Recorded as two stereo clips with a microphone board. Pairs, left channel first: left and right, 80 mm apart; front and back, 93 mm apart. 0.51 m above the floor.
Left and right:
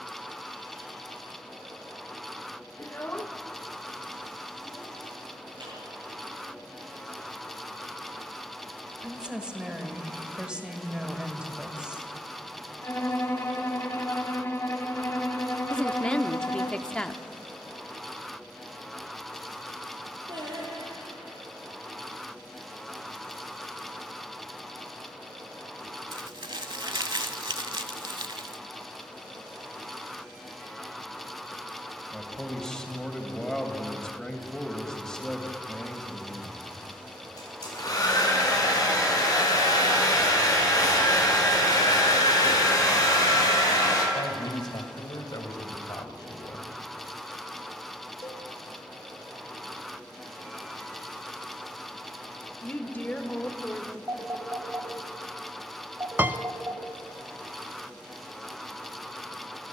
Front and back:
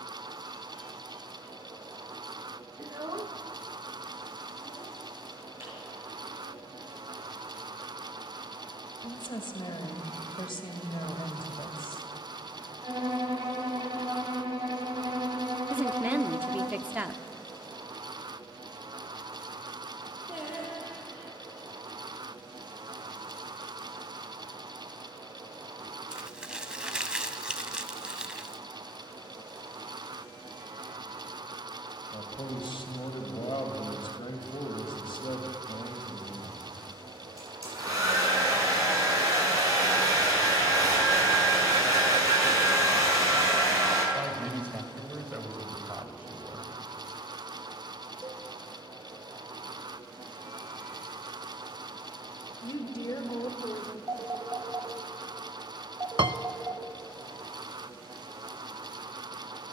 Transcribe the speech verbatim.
Princess Mary, cursing no end to this. Isn't manly to be fixed up? My pony snorted wildly and sprang forward as the sled banged from me. You dear old Gordon.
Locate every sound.
2.8 s a child speaking: 135° left, 0.7 m; by 6.6 s 170° left, 6 m
5.6 s a clap: 115° right, 8 m
9.0 s a woman speaking: 15° right, 1.9 m
12.8 s a violin: 145° left, 1.6 m
15.7 s a woman speaking: 145° left, 0.7 m
20.3 s singing: 105° right, 4 m
26.1 s crumpling: 100° right, 0.8 m
32.1 s a man speaking: 10° left, 2.5 m
37.4 s a hair dryer: 130° left, 6 m
44.1 s a man speaking: 110° left, 2.5 m
48.2 s a cowbell: 120° left, 2.5 m
52.6 s a woman speaking: 25° left, 1.3 m
54.1 s a phone ringing: 135° right, 1.4 m
56.2 s a piano: 155° right, 0.6 m